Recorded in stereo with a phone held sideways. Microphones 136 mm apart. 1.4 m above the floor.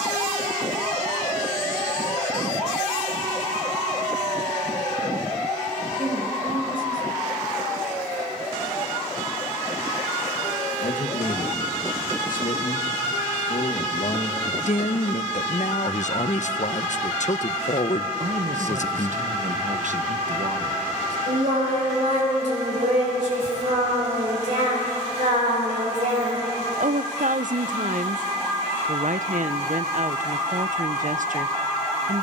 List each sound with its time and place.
6.0 s a woman speaking: 90° right, 6 m
10.8 s a man speaking: 75° left (ahead or behind), 1.8 m
14.5 s a man speaking: 60° left (ahead or behind), 0.7 m
18.2 s a man speaking: 65° right (ahead or behind), 1.4 m
21.3 s singing: 65° right (ahead or behind), 6 m
26.8 s a woman speaking: 70° right (ahead or behind), 0.6 m